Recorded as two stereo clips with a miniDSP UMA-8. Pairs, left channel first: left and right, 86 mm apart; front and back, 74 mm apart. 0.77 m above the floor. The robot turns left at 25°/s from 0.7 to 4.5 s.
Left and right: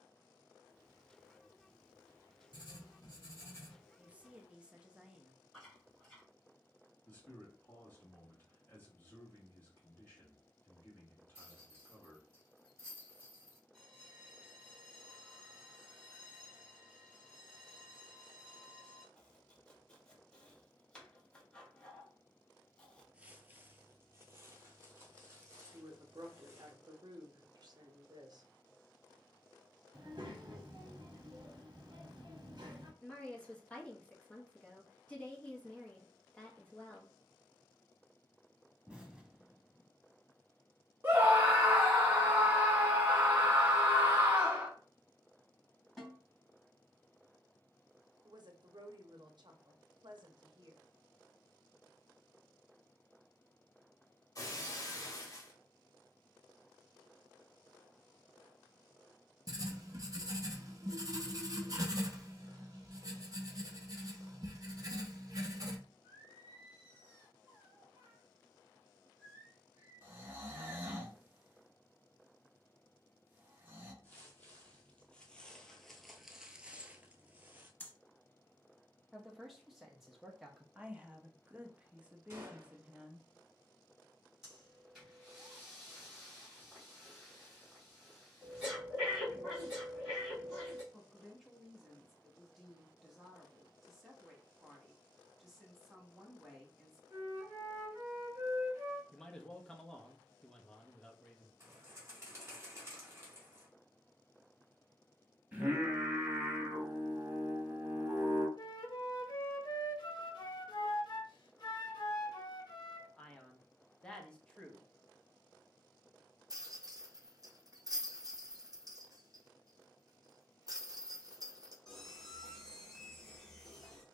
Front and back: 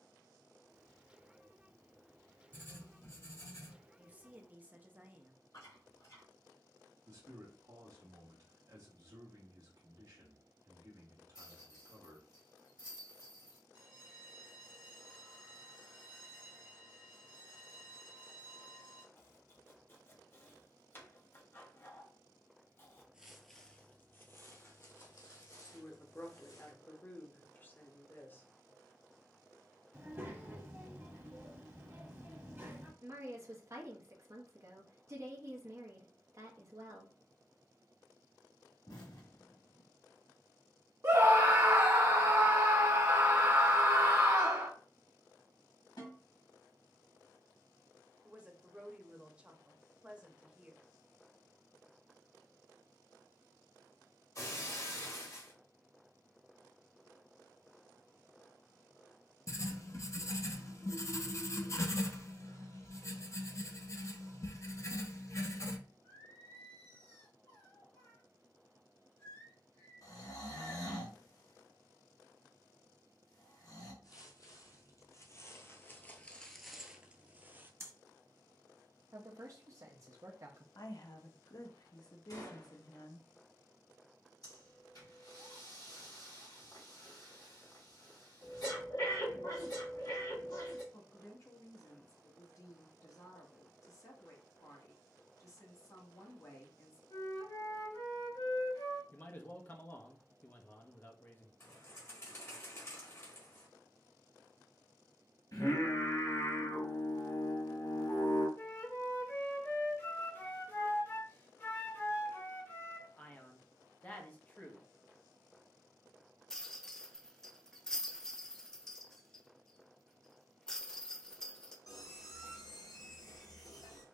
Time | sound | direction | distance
2.5 | writing | 60° left | 1.2 m
4.0 | a woman speaking | 135° right | 0.6 m
5.5 | chewing | 10° left | 1.9 m
7.0 | a man speaking | 155° left | 1.1 m
11.3 | a rattle | 25° right | 1.7 m
13.7 | a bell | 5° left | 1.9 m
19.2 | chopping | 20° left | 0.8 m
23.1 | footsteps | 125° right | 0.7 m
25.7 | a woman speaking | 60° right | 0.9 m
29.9 | a child speaking | 120° right | 0.9 m
33.0 | a woman speaking | 160° left | 0.9 m
38.9 | an explosion | 10° right | 1.3 m
41.0 | a scream | 145° right | 0.6 m
46.0 | a snare drum | 5° right | 2.5 m
48.2 | a woman speaking | 105° right | 0.8 m
54.4 | breaking glass | 40° left | 1.0 m
59.5 | writing | 45° right | 0.6 m
66.0 | singing | 30° right | 1.4 m
70.0 | snoring | 20° right | 1.2 m
74.0 | footsteps | 20° left | 1.5 m
77.8 | breathing | 155° left | 0.8 m
79.1 | a man speaking | 175° right | 0.5 m
80.8 | a woman speaking | 15° right | 0.8 m
82.3 | a gunshot | 30° right | 2.5 m
84.4 | breathing | 5° right | 2.5 m
90.9 | a woman speaking | straight ahead | 1.3 m
97.1 | a flute | 30° right | 1.8 m
99.1 | a man speaking | 20° left | 0.6 m
101.6 | a bird | 40° right | 1.6 m
105.5 | singing | 25° right | 1.0 m
108.6 | a flute | 60° left | 0.8 m
113.2 | a man speaking | 25° left | 0.8 m
116.5 | a rattle | 80° right | 0.6 m
121.9 | a squeak | 5° left | 1.3 m